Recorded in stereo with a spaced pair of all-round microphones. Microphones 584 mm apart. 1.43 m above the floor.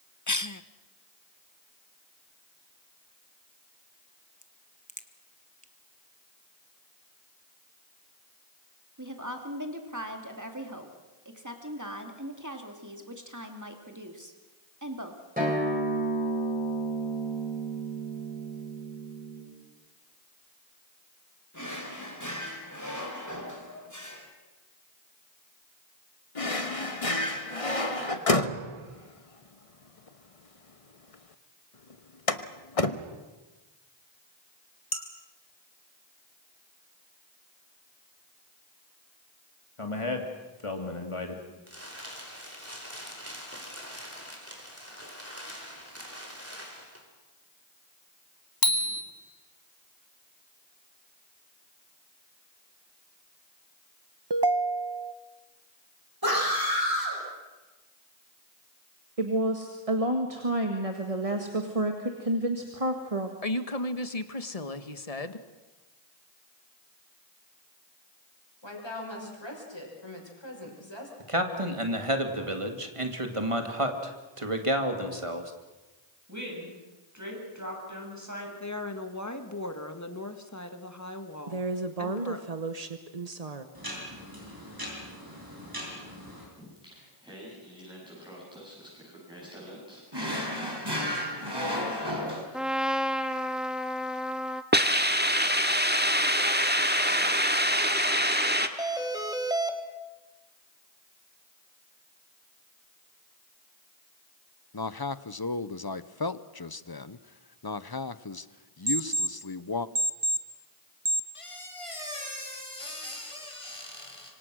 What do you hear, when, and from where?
0.3 s a cough: 30° left (ahead or behind), 1.0 m
4.4 s a crack: 10° left (ahead or behind), 1.2 m
9.0 s a woman speaking: 30° right (ahead or behind), 3 m
15.4 s a guitar: 15° right (ahead or behind), 8.5 m
21.5 s a drawer: 30° left (ahead or behind), 4 m
26.4 s a drawer: 60° left (ahead or behind), 2 m
28.3 s a door slam: 60° left (ahead or behind), 1.1 m
34.9 s dishes clattering: 35° left (ahead or behind), 3 m
39.8 s a man speaking: 55° left (ahead or behind), 2.5 m
41.7 s crumpling: 25° right (ahead or behind), 4.5 m
48.6 s a bicycle bell: 35° left (ahead or behind), 2.5 m
54.3 s a ringtone: 40° right (ahead or behind), 0.8 m
56.2 s a scream: 35° right (ahead or behind), 7 m
59.2 s a woman speaking: 65° right (ahead or behind), 1.8 m
63.4 s a woman speaking: 70° left (ahead or behind), 1.6 m
68.6 s a woman speaking: 45° left (ahead or behind), 6 m
71.2 s a man speaking: 55° right (ahead or behind), 2.5 m
76.3 s a woman speaking: 30° right (ahead or behind), 7.5 m
78.6 s a woman speaking: 25° left (ahead or behind), 2.0 m
81.5 s a woman speaking: 85° right, 1.3 m
83.8 s ticking: 35° right (ahead or behind), 6.5 m
86.6 s singing: 10° right (ahead or behind), 9.5 m
90.1 s a drawer: 40° right (ahead or behind), 4.5 m
92.5 s a trumpet: centre (ahead or behind), 1.1 m
94.7 s a hiss: 15° right (ahead or behind), 1.3 m
98.8 s a doorbell: 5° right (ahead or behind), 1.6 m
104.7 s a man speaking: 35° left (ahead or behind), 0.9 m
108.9 s an alarm clock: 50° right (ahead or behind), 1.0 m
111.3 s a squeak: 55° left (ahead or behind), 4 m